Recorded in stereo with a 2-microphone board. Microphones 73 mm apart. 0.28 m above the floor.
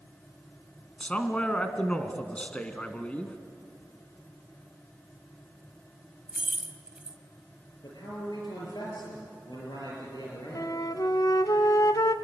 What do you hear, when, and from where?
1.0 s a man speaking: 15° left (ahead or behind), 2 m
6.3 s keys jangling: 15° right (ahead or behind), 1.1 m
7.8 s a man speaking: 80° left, 6 m
10.6 s a flute: 65° left (ahead or behind), 0.8 m